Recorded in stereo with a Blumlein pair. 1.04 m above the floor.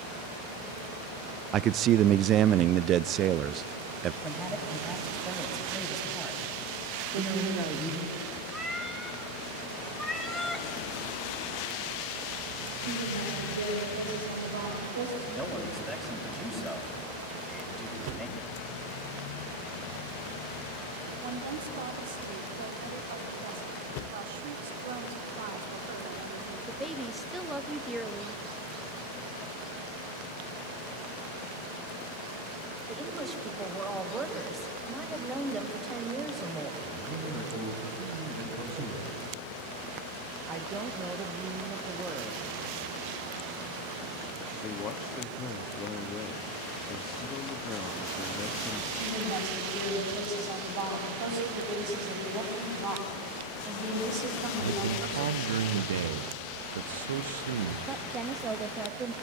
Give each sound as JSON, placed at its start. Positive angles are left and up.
{"t": 1.5, "sound": "a man speaking", "azimuth_deg": -30, "distance_m": 0.5}
{"t": 4.2, "sound": "a man speaking", "azimuth_deg": -15, "distance_m": 5.5}
{"t": 7.1, "sound": "a woman speaking", "azimuth_deg": -45, "distance_m": 2.5}
{"t": 8.5, "sound": "a cat meowing", "azimuth_deg": -5, "distance_m": 3.5}
{"t": 12.8, "sound": "a woman speaking", "azimuth_deg": -70, "distance_m": 5.5}
{"t": 15.3, "sound": "a man speaking", "azimuth_deg": -10, "distance_m": 6.0}
{"t": 21.2, "sound": "a woman speaking", "azimuth_deg": -55, "distance_m": 3.5}
{"t": 26.7, "sound": "a woman speaking", "azimuth_deg": -5, "distance_m": 1.2}
{"t": 32.9, "sound": "a woman speaking", "azimuth_deg": -20, "distance_m": 4.5}
{"t": 36.8, "sound": "a man speaking", "azimuth_deg": -45, "distance_m": 6.5}
{"t": 40.5, "sound": "a woman speaking", "azimuth_deg": -25, "distance_m": 1.5}
{"t": 44.6, "sound": "a man speaking", "azimuth_deg": 20, "distance_m": 1.8}
{"t": 49.0, "sound": "a woman speaking", "azimuth_deg": -40, "distance_m": 7.0}
{"t": 54.6, "sound": "a man speaking", "azimuth_deg": -60, "distance_m": 1.1}
{"t": 57.9, "sound": "a woman speaking", "azimuth_deg": -25, "distance_m": 1.1}